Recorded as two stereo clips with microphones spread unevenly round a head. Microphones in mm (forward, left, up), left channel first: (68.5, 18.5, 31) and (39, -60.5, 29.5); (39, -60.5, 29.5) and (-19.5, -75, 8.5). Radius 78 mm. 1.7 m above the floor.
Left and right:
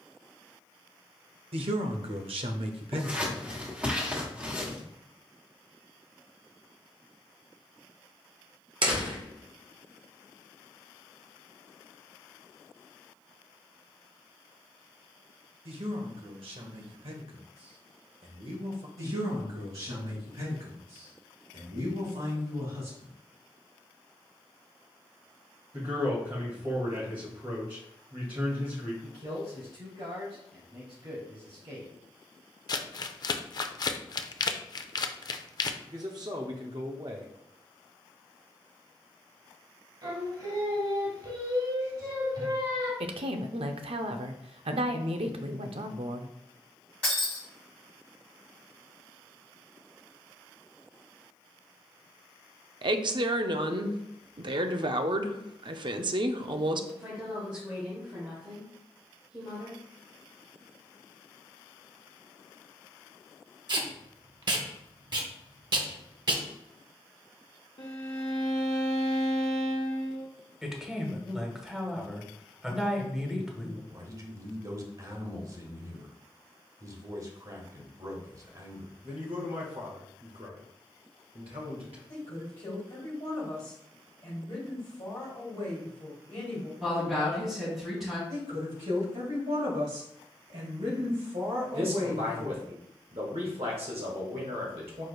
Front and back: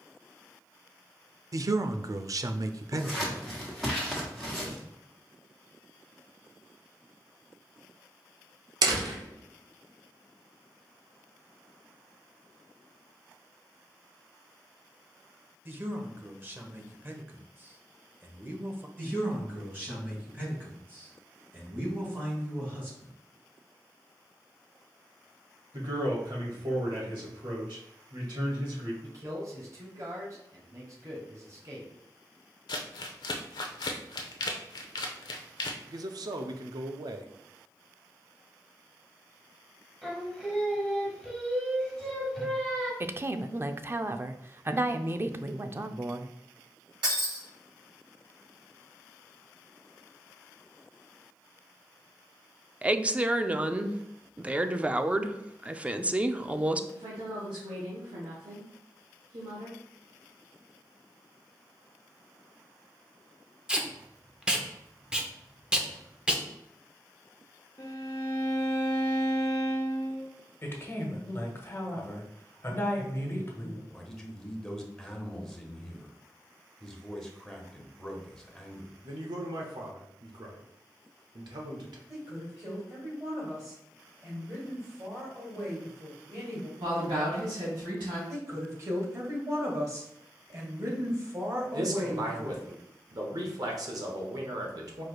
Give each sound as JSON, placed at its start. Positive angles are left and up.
{"t": 1.5, "sound": "a man speaking", "azimuth_deg": -135, "distance_m": 0.5}
{"t": 2.9, "sound": "scissors", "azimuth_deg": -45, "distance_m": 1.4}
{"t": 8.8, "sound": "a door slam", "azimuth_deg": -155, "distance_m": 1.1}
{"t": 15.7, "sound": "a man speaking", "azimuth_deg": -105, "distance_m": 1.1}
{"t": 19.0, "sound": "a man speaking", "azimuth_deg": -110, "distance_m": 2.0}
{"t": 25.7, "sound": "a man speaking", "azimuth_deg": -165, "distance_m": 2.0}
{"t": 29.0, "sound": "a man speaking", "azimuth_deg": -145, "distance_m": 2.5}
{"t": 32.7, "sound": "crumpling", "azimuth_deg": 25, "distance_m": 0.5}
{"t": 35.9, "sound": "a man speaking", "azimuth_deg": -150, "distance_m": 0.5}
{"t": 40.0, "sound": "singing", "azimuth_deg": -80, "distance_m": 2.0}
{"t": 43.0, "sound": "a woman speaking", "azimuth_deg": -105, "distance_m": 0.5}
{"t": 47.0, "sound": "breaking glass", "azimuth_deg": 150, "distance_m": 2.5}
{"t": 52.8, "sound": "a woman speaking", "azimuth_deg": -85, "distance_m": 0.5}
{"t": 57.0, "sound": "a woman speaking", "azimuth_deg": -175, "distance_m": 1.0}
{"t": 63.7, "sound": "tape being pulled", "azimuth_deg": -80, "distance_m": 0.9}
{"t": 67.8, "sound": "a violin", "azimuth_deg": 30, "distance_m": 1.2}
{"t": 70.6, "sound": "a woman speaking", "azimuth_deg": -25, "distance_m": 1.4}
{"t": 73.9, "sound": "a man speaking", "azimuth_deg": -65, "distance_m": 1.3}
{"t": 79.0, "sound": "a man speaking", "azimuth_deg": -160, "distance_m": 1.2}
{"t": 82.1, "sound": "a woman speaking", "azimuth_deg": 125, "distance_m": 2.0}
{"t": 86.8, "sound": "a woman speaking", "azimuth_deg": 160, "distance_m": 2.5}
{"t": 88.3, "sound": "a woman speaking", "azimuth_deg": -130, "distance_m": 1.9}
{"t": 91.7, "sound": "a man speaking", "azimuth_deg": -135, "distance_m": 1.4}